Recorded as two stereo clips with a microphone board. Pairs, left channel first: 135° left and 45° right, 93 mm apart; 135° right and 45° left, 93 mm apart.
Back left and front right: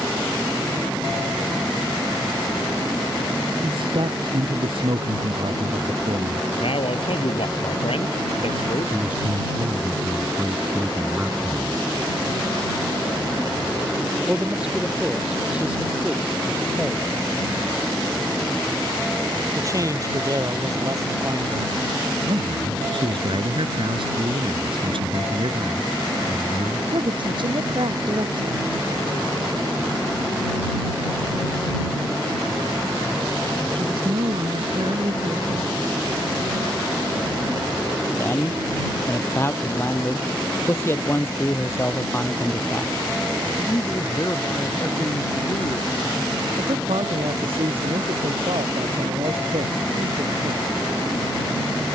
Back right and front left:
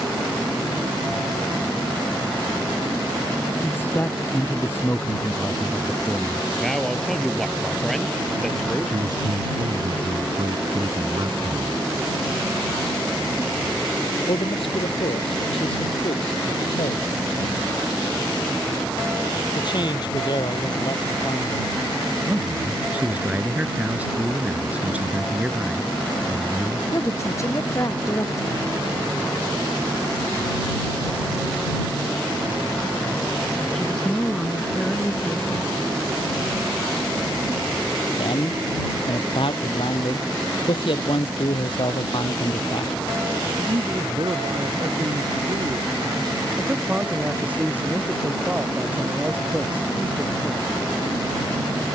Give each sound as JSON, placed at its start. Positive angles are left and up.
{"t": 3.6, "sound": "a man speaking", "azimuth_deg": -70}
{"t": 6.6, "sound": "a man speaking", "azimuth_deg": 140}
{"t": 8.9, "sound": "a man speaking", "azimuth_deg": 30}
{"t": 14.3, "sound": "a man speaking", "azimuth_deg": -125}
{"t": 19.5, "sound": "a man speaking", "azimuth_deg": -95}
{"t": 22.3, "sound": "a man speaking", "azimuth_deg": -30}
{"t": 26.9, "sound": "a woman speaking", "azimuth_deg": -75}
{"t": 33.8, "sound": "a woman speaking", "azimuth_deg": -55}
{"t": 38.2, "sound": "a man speaking", "azimuth_deg": -160}
{"t": 43.5, "sound": "a man speaking", "azimuth_deg": 80}
{"t": 46.6, "sound": "a man speaking", "azimuth_deg": -25}